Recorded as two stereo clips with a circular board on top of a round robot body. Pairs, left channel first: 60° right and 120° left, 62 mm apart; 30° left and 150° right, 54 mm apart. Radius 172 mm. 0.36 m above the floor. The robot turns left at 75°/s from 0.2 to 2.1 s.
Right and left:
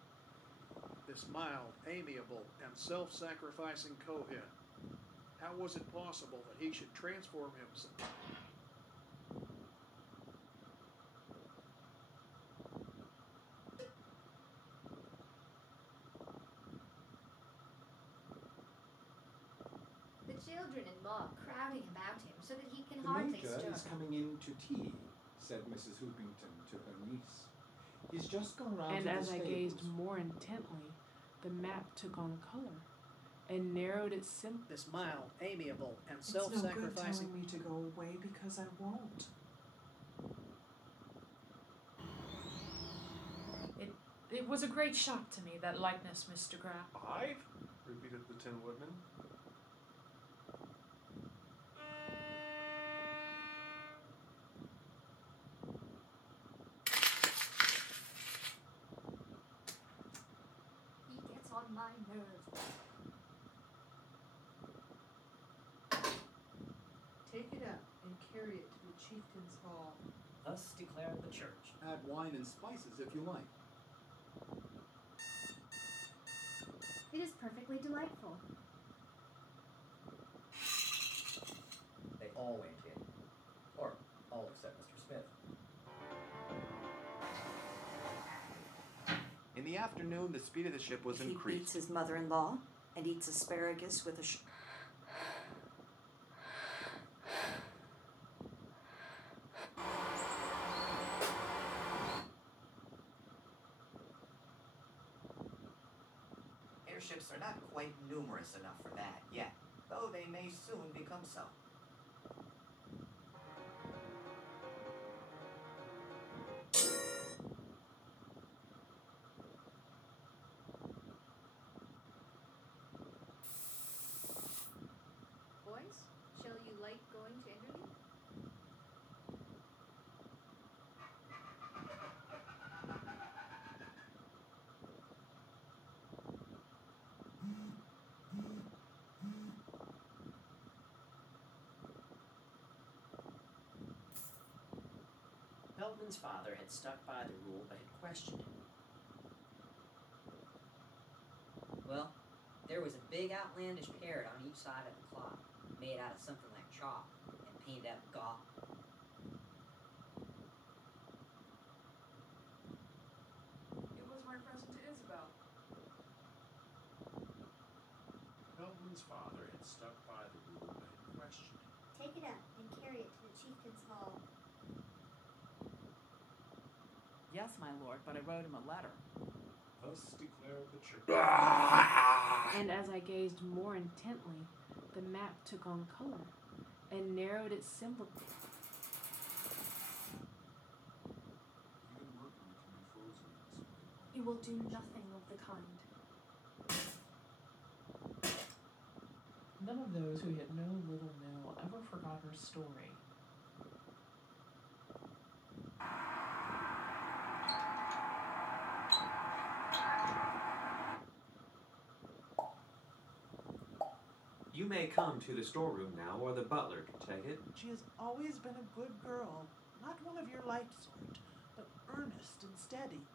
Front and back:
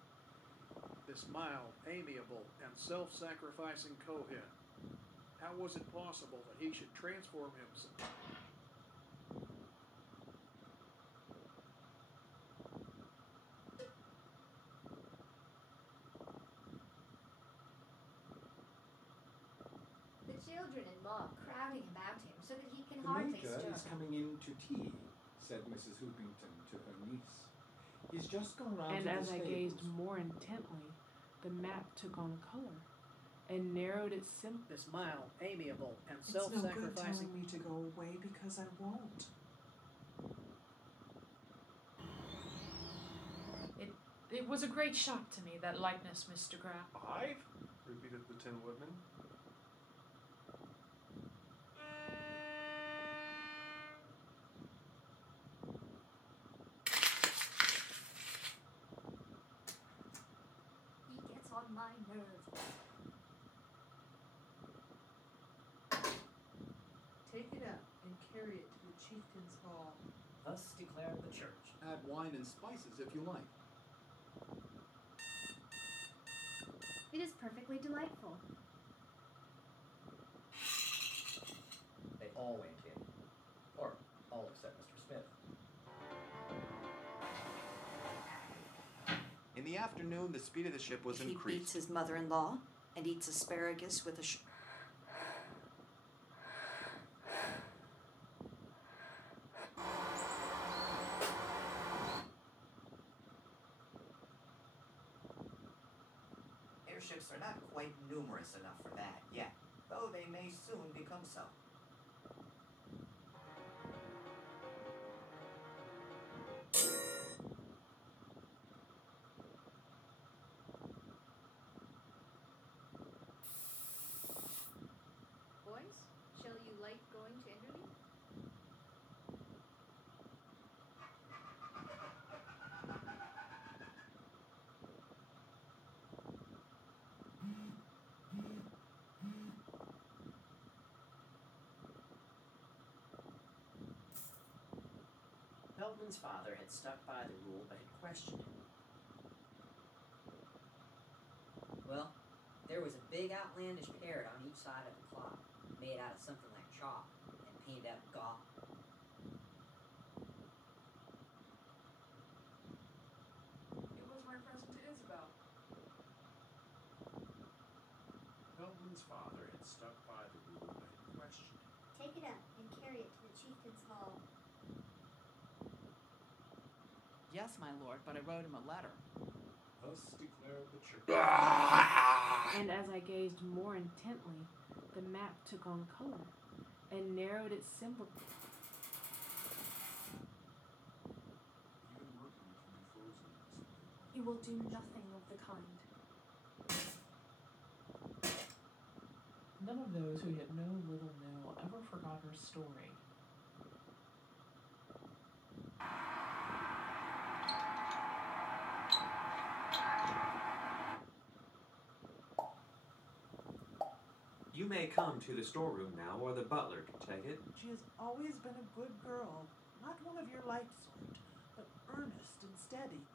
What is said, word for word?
This mild, amiable, and self-sacrificing Kohen. How was it possible that he should transform himself? The children and mob crowding about him so that he can the hardly stir. The Major is coming in to tea, said Missus Hoopington to her niece. He's just gone round and to as I stables. Gazed more intently, the map took on color and narrowed its sim- This mild, amiable, and self-sacrificing... It's no good telling me to go away because I won't. It, it was a great shock to me, that likeness, Mister Graff. I've? Repeated the Tin Woodman. On my nerves. Take it up and carry it to the chieftain's hall. Thus declared the church. Add wine and spices if you like. It is perfectly delightful. They all went in. Or all except Mister Smith. In the afternoon, the speed of the ship was if he increased. He beats his mother-in-law and eats asparagus with a sh- Airships are not quite numerous enough for that yet, though they may soon become so. Shall you like going to Enderley? Feldman's father had stuck by the rule but had questioned him. Well, there was a big outlandish parrot on each side of the clock, made out of something like chalk and painted out gaunt. It was my present to Isabel. Feldman's father had stuck by the rule but had questioned him. Take it up and carry it to the chieftain's hall. Yes, my lord, but I wrote him a letter. Thus declared the church. And as I gazed more intently, the map took on color and narrowed its symbol. Even Mercury can be frozen. You will do nothing of the kind. None of those who had known Little Nell ever forgot her story. You may come to the storeroom now, or the butler can take it. She has always been a good girl, not one of your light sort, but earnest and steady.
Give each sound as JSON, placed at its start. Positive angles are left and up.
{"t": 1.1, "sound": "a man speaking", "azimuth_deg": -100, "distance_m": 1.0}
{"t": 8.0, "sound": "an explosion", "azimuth_deg": 75, "distance_m": 1.1}
{"t": 13.8, "sound": "a cowbell", "azimuth_deg": 65, "distance_m": 2.0}
{"t": 20.3, "sound": "a woman speaking", "azimuth_deg": 40, "distance_m": 3.0}
{"t": 23.0, "sound": "a man speaking", "azimuth_deg": 65, "distance_m": 1.0}
{"t": 28.9, "sound": "a woman speaking", "azimuth_deg": -175, "distance_m": 0.8}
{"t": 34.7, "sound": "a man speaking", "azimuth_deg": -150, "distance_m": 1.1}
{"t": 36.3, "sound": "a woman speaking", "azimuth_deg": 60, "distance_m": 1.8}
{"t": 42.0, "sound": "a bird", "azimuth_deg": -115, "distance_m": 1.6}
{"t": 43.8, "sound": "a woman speaking", "azimuth_deg": 160, "distance_m": 1.0}
{"t": 46.9, "sound": "a man speaking", "azimuth_deg": 170, "distance_m": 1.2}
{"t": 51.8, "sound": "a violin", "azimuth_deg": 70, "distance_m": 1.8}
{"t": 56.9, "sound": "crumpling", "azimuth_deg": -105, "distance_m": 0.9}
{"t": 59.7, "sound": "a squeak", "azimuth_deg": 20, "distance_m": 1.1}
{"t": 61.1, "sound": "a woman speaking", "azimuth_deg": 60, "distance_m": 1.8}
{"t": 62.5, "sound": "a gunshot", "azimuth_deg": 75, "distance_m": 1.5}
{"t": 65.9, "sound": "a door slam", "azimuth_deg": 40, "distance_m": 2.0}
{"t": 67.3, "sound": "a woman speaking", "azimuth_deg": 50, "distance_m": 3.0}
{"t": 70.4, "sound": "a man speaking", "azimuth_deg": 45, "distance_m": 2.5}
{"t": 71.8, "sound": "a man speaking", "azimuth_deg": 105, "distance_m": 1.7}
{"t": 75.2, "sound": "an alarm clock", "azimuth_deg": -50, "distance_m": 1.1}
{"t": 77.1, "sound": "a woman speaking", "azimuth_deg": -50, "distance_m": 1.0}
{"t": 80.5, "sound": "a whoosh", "azimuth_deg": 80, "distance_m": 1.9}
{"t": 82.2, "sound": "a man speaking", "azimuth_deg": -20, "distance_m": 1.3}
{"t": 85.9, "sound": "a piano", "azimuth_deg": 145, "distance_m": 1.0}
{"t": 87.2, "sound": "a sliding door", "azimuth_deg": 90, "distance_m": 1.3}
{"t": 89.5, "sound": "a man speaking", "azimuth_deg": 90, "distance_m": 0.9}
{"t": 91.1, "sound": "a woman speaking", "azimuth_deg": 120, "distance_m": 1.0}
{"t": 94.5, "sound": "breathing", "azimuth_deg": 40, "distance_m": 0.7}
{"t": 99.8, "sound": "a bird", "azimuth_deg": -135, "distance_m": 0.7}
{"t": 101.2, "sound": "a snare drum", "azimuth_deg": 70, "distance_m": 2.0}
{"t": 106.9, "sound": "a man speaking", "azimuth_deg": 45, "distance_m": 2.5}
{"t": 113.3, "sound": "a piano", "azimuth_deg": 80, "distance_m": 1.2}
{"t": 116.7, "sound": "a chime", "azimuth_deg": -130, "distance_m": 0.7}
{"t": 123.4, "sound": "a hiss", "azimuth_deg": -5, "distance_m": 1.4}
{"t": 125.7, "sound": "a woman speaking", "azimuth_deg": -15, "distance_m": 1.1}
{"t": 131.0, "sound": "a squeak", "azimuth_deg": 50, "distance_m": 1.9}
{"t": 137.4, "sound": "a phone buzzing", "azimuth_deg": -30, "distance_m": 0.7}
{"t": 144.1, "sound": "a dropped coin", "azimuth_deg": 10, "distance_m": 1.2}
{"t": 145.8, "sound": "a man speaking", "azimuth_deg": 25, "distance_m": 1.7}
{"t": 151.9, "sound": "a man speaking", "azimuth_deg": 40, "distance_m": 2.0}
{"t": 164.0, "sound": "a woman speaking", "azimuth_deg": 70, "distance_m": 3.0}
{"t": 168.6, "sound": "a man speaking", "azimuth_deg": 45, "distance_m": 2.5}
{"t": 171.9, "sound": "a woman speaking", "azimuth_deg": 75, "distance_m": 2.5}
{"t": 177.3, "sound": "a woman speaking", "azimuth_deg": -60, "distance_m": 0.8}
{"t": 179.8, "sound": "a man speaking", "azimuth_deg": 40, "distance_m": 2.5}
{"t": 181.1, "sound": "a scream", "azimuth_deg": -75, "distance_m": 1.0}
{"t": 182.5, "sound": "a woman speaking", "azimuth_deg": -170, "distance_m": 0.9}
{"t": 188.2, "sound": "keys jangling", "azimuth_deg": 90, "distance_m": 1.6}
{"t": 191.8, "sound": "a man speaking", "azimuth_deg": 40, "distance_m": 2.5}
{"t": 194.1, "sound": "a woman speaking", "azimuth_deg": 45, "distance_m": 2.5}
{"t": 196.7, "sound": "a rattle", "azimuth_deg": -115, "distance_m": 0.9}
{"t": 199.6, "sound": "a woman speaking", "azimuth_deg": -125, "distance_m": 1.6}
{"t": 205.8, "sound": "a doorbell", "azimuth_deg": -70, "distance_m": 1.9}
{"t": 212.4, "sound": "a pop", "azimuth_deg": -55, "distance_m": 0.9}
{"t": 214.5, "sound": "a man speaking", "azimuth_deg": 60, "distance_m": 2.0}
{"t": 217.6, "sound": "a woman speaking", "azimuth_deg": 40, "distance_m": 1.0}